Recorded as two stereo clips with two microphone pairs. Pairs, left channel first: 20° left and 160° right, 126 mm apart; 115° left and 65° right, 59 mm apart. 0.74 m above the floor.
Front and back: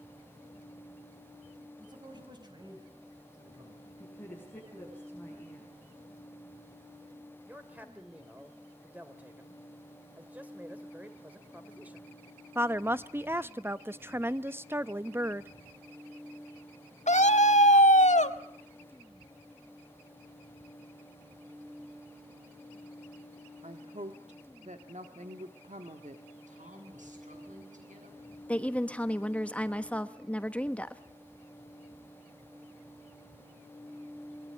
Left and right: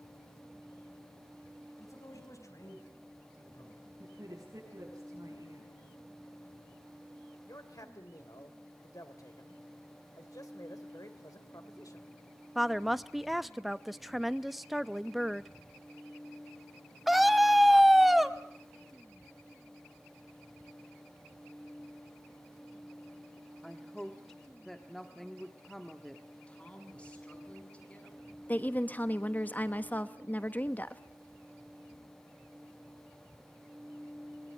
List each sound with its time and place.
1.8 s a man speaking: 145° left, 5 m
4.0 s a woman speaking: 60° right, 6.5 m
7.5 s a man speaking: 120° left, 2.5 m
12.6 s a woman speaking: 140° right, 0.6 m
17.1 s a scream: 25° left, 1.8 m
23.6 s a woman speaking: 160° right, 1.5 m
26.5 s a woman speaking: 170° right, 7 m
28.5 s a woman speaking: 85° left, 1.1 m